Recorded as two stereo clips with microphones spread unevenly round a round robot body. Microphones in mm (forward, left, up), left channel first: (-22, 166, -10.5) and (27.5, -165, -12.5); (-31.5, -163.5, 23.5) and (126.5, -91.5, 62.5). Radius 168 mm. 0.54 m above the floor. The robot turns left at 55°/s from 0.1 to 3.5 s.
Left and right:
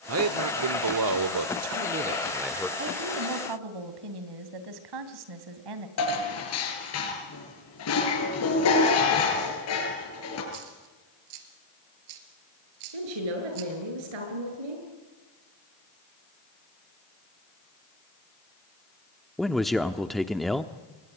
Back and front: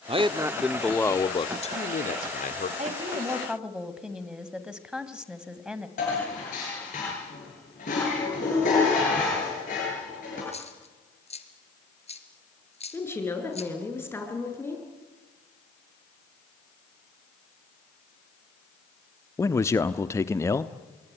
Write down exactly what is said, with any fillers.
I had not been below about two minutes when I heard. I think the more probable opinion is that this consciousness is an. Didn't you know that Mandy was stopping with me? When was your uncle taken ill?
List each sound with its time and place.
0.1 s a man speaking: 35° right, 1.5 m; by 2.7 s straight behind, 1.5 m
2.8 s a woman speaking: 25° right, 3 m; by 5.9 s 65° right, 3 m
6.0 s dishes clattering: 145° left, 7.5 m
10.5 s a dropped coin: 100° right, 3.5 m
12.9 s a woman speaking: 80° right, 7.5 m
19.4 s a man speaking: 170° right, 0.8 m